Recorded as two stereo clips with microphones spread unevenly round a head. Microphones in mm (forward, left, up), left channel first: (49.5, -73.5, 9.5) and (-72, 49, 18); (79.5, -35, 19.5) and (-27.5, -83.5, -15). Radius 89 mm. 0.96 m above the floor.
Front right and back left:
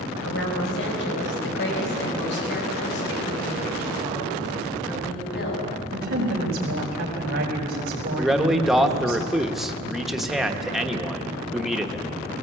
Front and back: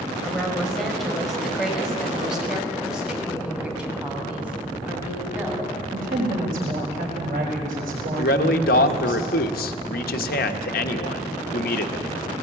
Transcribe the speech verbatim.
Around Los Angeles, the greatest and most characteristic communication quality are being built. Ten minutes more, Captain Ryder is exploring. He readily doth the recluse reach his hand to anyone who meeteth him.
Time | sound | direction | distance
0.2 | a woman speaking | 60° right | 5 m
5.9 | a woman speaking | 170° left | 4 m
8.2 | a man speaking | 45° left | 1.0 m